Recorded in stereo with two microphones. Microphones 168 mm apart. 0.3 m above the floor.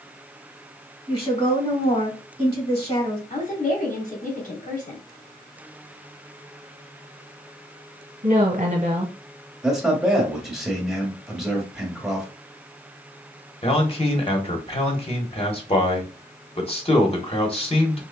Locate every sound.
1.1 s a woman speaking: 35° left (ahead or behind), 1.7 m
3.3 s a woman speaking: 55° left (ahead or behind), 2 m
8.2 s a woman speaking: 45° right (ahead or behind), 1.2 m
9.6 s a man speaking: 5° right (ahead or behind), 1.4 m
13.6 s a man speaking: 35° left (ahead or behind), 1.0 m